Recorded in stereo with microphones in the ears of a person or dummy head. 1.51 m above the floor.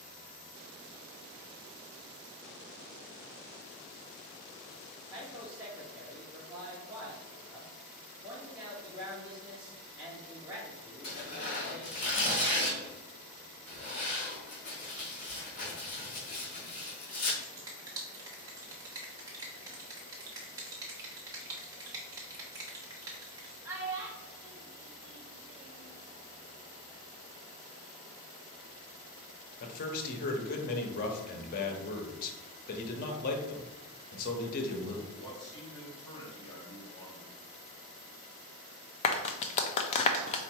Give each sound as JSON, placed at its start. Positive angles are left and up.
{"t": 5.1, "sound": "a man speaking", "side_deg": -5, "distance_m": 1.1}
{"t": 11.0, "sound": "tearing paper", "side_deg": 50, "distance_m": 2.0}
{"t": 17.4, "sound": "a finger snap", "side_deg": -15, "distance_m": 0.9}
{"t": 23.6, "sound": "a child speaking", "side_deg": -5, "distance_m": 1.4}
{"t": 29.6, "sound": "a man speaking", "side_deg": 50, "distance_m": 1.0}
{"t": 35.1, "sound": "a man speaking", "side_deg": 20, "distance_m": 1.4}
{"t": 39.0, "sound": "a clap", "side_deg": 35, "distance_m": 0.5}